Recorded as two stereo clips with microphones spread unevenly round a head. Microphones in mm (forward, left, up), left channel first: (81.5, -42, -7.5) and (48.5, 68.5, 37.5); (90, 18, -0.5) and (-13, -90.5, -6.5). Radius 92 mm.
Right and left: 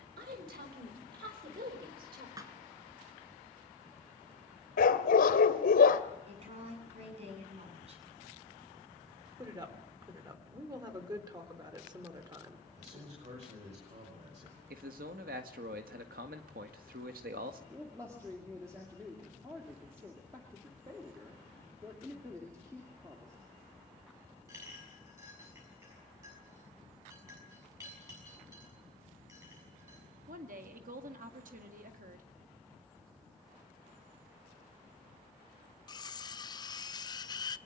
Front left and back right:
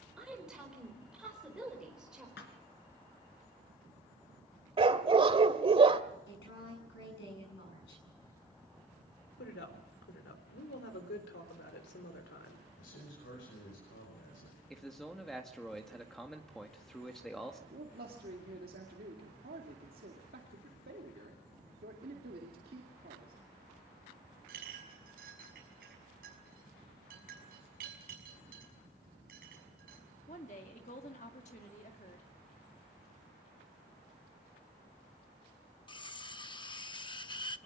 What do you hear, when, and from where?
0.2 s a woman speaking: 140° left, 4 m
2.4 s a thud: 60° left, 3 m
4.8 s a dog barking: 80° right, 1.4 m
6.3 s a woman speaking: 80° left, 8.5 m
9.4 s a woman speaking: 50° left, 3.5 m
12.8 s a man speaking: 75° left, 5.5 m
14.7 s a man speaking: 135° left, 1.7 m
17.7 s a man speaking: 175° right, 2 m
24.5 s a clink: straight behind, 6 m
30.3 s a woman speaking: 100° left, 2 m
35.9 s cutlery clinking: 10° right, 1.0 m